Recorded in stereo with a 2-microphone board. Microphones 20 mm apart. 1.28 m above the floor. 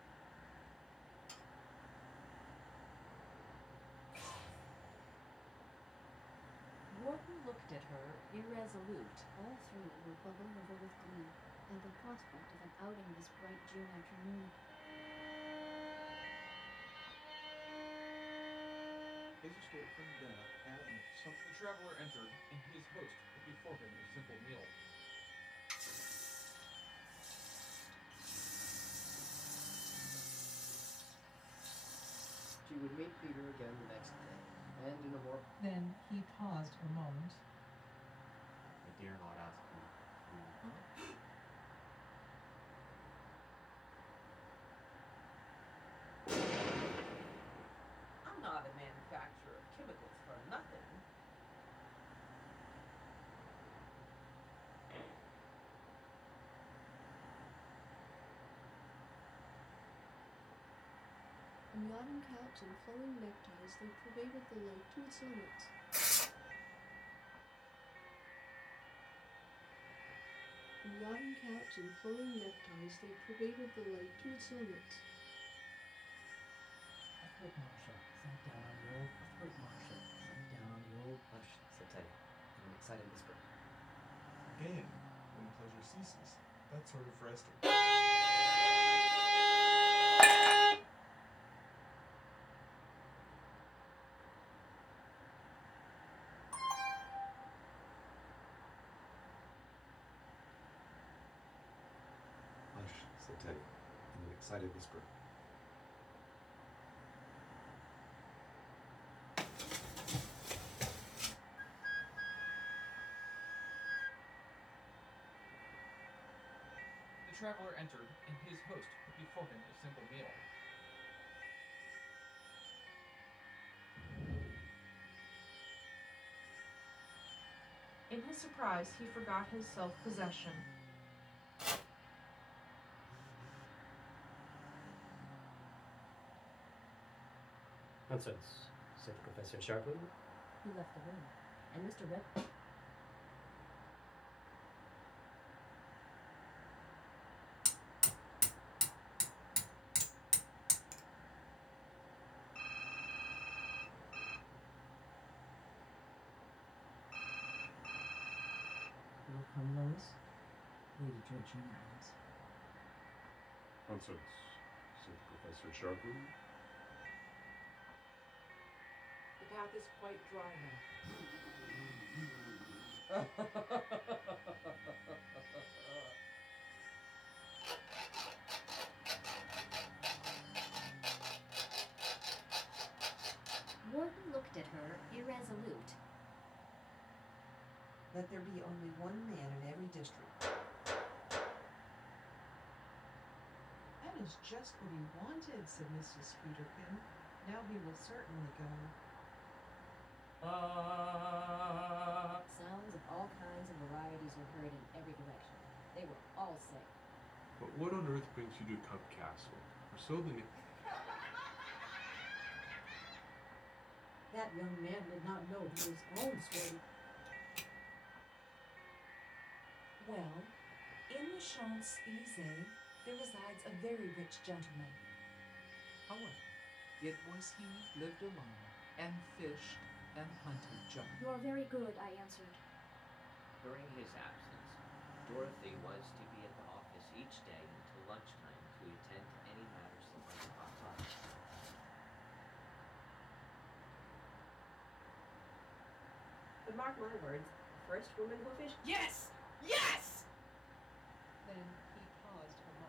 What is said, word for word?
Warden looked at her, irresolute. All three were bubbling over with glee, and the prospect of an outing this bright June afternoon. His escape from death and something. The traveler entered, and his host put before him a simple meal. She would meet Peter again the next day, and in a more... Then he paused a moment. I dare not ask him. Huh? I'm not a manufacturer of chemicals for nothing. And yachting caps and flowing neckties, they pervaded the lake to its limits. And yachting caps and flowing neckties, they pervaded the lake to its limits. A throat marshal, sat down the old, a throat marshal, sat down the old... Hush, said Teddy, in an excited whisper. Again, when pleasure ceases, that sort of rest... Hush, said Teddy, in an excited whisper. The traveler entered, and his host put before him a simple meal. In his surprise, he forgot his self-possession. Nonsense, said the professor sharply. He left the room, and Mister Red... Will come, Lois? Lady Georgina knows. Nonsense, said the professor sharply. The path is quite dry now. Warden looked at her, irresolute. Let there be only one man in every district. That is just what he wanted, said Missus Peterkin. Now he will certainly go. Uh... Sounds of all kinds of varieties were heard in every direction. They were all sick. But what on earth brings you to Cup Castle? Or so the... That young man did not know he was own sway. Well, in the Champs-Élysées, there resides a very rich gentleman. However, it was he lived alone, and fished, and hunted John. You are very good, I answered. During his absence, Dorothy was to be at the office each day until lunchtime to attend to any matters that might pop up. But mark my words, the first woman who fished... Yes! Yes! Then he paused a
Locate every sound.
1.3 s sawing: 60° left (ahead or behind), 1.2 m
4.1 s an explosion: 10° left (ahead or behind), 1.5 m
6.9 s a woman speaking: 20° right (ahead or behind), 0.5 m
9.4 s a woman speaking: 30° left (ahead or behind), 0.7 m
14.7 s a violin: centre (ahead or behind), 1.0 m
19.4 s a man speaking: 35° left (ahead or behind), 1.2 m
21.4 s a man speaking: 80° left, 1.0 m
25.7 s a running tap: 40° right (ahead or behind), 0.9 m
32.7 s a man speaking: 70° left (ahead or behind), 0.8 m
35.6 s a woman speaking: 10° left (ahead or behind), 1.4 m
38.8 s a man speaking: 45° left (ahead or behind), 1.0 m
40.6 s breathing: 60° right (ahead or behind), 0.7 m
46.3 s an explosion: 60° left (ahead or behind), 1.0 m
48.2 s a woman speaking: 45° left (ahead or behind), 0.8 m
54.9 s a pop: 30° left (ahead or behind), 1.2 m
61.7 s a woman speaking: 30° right (ahead or behind), 0.5 m
65.9 s tearing paper: 5° right (ahead or behind), 0.7 m
70.8 s a woman speaking: 70° left (ahead or behind), 0.7 m
77.2 s a man speaking: 15° left (ahead or behind), 1.4 m
79.2 s a man speaking: 25° left (ahead or behind), 0.7 m
81.3 s a man speaking: 55° left (ahead or behind), 0.8 m
84.5 s a man speaking: 10° left (ahead or behind), 1.4 m
87.6 s a violin: centre (ahead or behind), 1.1 m
90.2 s a clink: 35° left (ahead or behind), 0.6 m
96.5 s an alarm: 40° left (ahead or behind), 1.3 m
102.7 s a man speaking: 80° left, 0.8 m
109.4 s running footsteps: 20° left (ahead or behind), 1.3 m; by 111.3 s 15° right (ahead or behind), 1.5 m
111.6 s a flute: 55° left (ahead or behind), 0.8 m
117.2 s a man speaking: 70° left (ahead or behind), 1.4 m
124.0 s a whoosh: 50° right (ahead or behind), 0.7 m
128.1 s a woman speaking: 65° left (ahead or behind), 1.1 m
131.6 s chopping: 25° right (ahead or behind), 0.6 m
133.1 s a phone buzzing: 15° right (ahead or behind), 1.2 m
138.1 s a man speaking: 65° left (ahead or behind), 0.8 m
140.6 s a woman speaking: 15° left (ahead or behind), 1.5 m
142.4 s a snare drum: 25° left (ahead or behind), 1.1 m
147.7 s hammering: 15° left (ahead or behind), 1.5 m
150.9 s a finger snap: 35° right (ahead or behind), 0.5 m
152.6 s typing on a keyboard: 50° left (ahead or behind), 0.7 m
159.3 s a woman speaking: 15° left (ahead or behind), 1.4 m
163.9 s a man speaking: 65° left (ahead or behind), 0.7 m
169.4 s a woman speaking: 80° left, 1.0 m
170.9 s a zipper: 45° left (ahead or behind), 1.3 m
173.1 s laughter: 35° right (ahead or behind), 0.9 m
177.6 s an alarm clock: 15° left (ahead or behind), 0.6 m
183.8 s a woman speaking: 25° right (ahead or behind), 0.6 m
188.1 s a woman speaking: 65° left (ahead or behind), 1.1 m
190.4 s a gunshot: centre (ahead or behind), 1.3 m
194.0 s a woman speaking: 85° left, 1.2 m
200.4 s singing: 10° left (ahead or behind), 1.3 m
202.5 s a woman speaking: 80° left, 1.0 m
207.6 s a man speaking: 65° right (ahead or behind), 0.9 m
210.5 s laughter: 5° left (ahead or behind), 1.3 m
214.3 s a woman speaking: 55° left (ahead or behind), 0.7 m
215.8 s tape being pulled: 10° right (ahead or behind), 0.7 m
220.0 s a woman speaking: 20° right (ahead or behind), 0.9 m
226.1 s a woman speaking: 35° left (ahead or behind), 0.7 m
231.2 s a woman speaking: 80° left, 0.9 m
233.6 s a man speaking: 55° left (ahead or behind), 0.9 m
240.2 s scissors: 20° left (ahead or behind), 1.6 m
246.7 s a woman speaking: 10° left (ahead or behind), 1.1 m
248.8 s a shout: 20° left (ahead or behind), 0.7 m
251.4 s a woman speaking: 60° left (ahead or behind), 0.8 m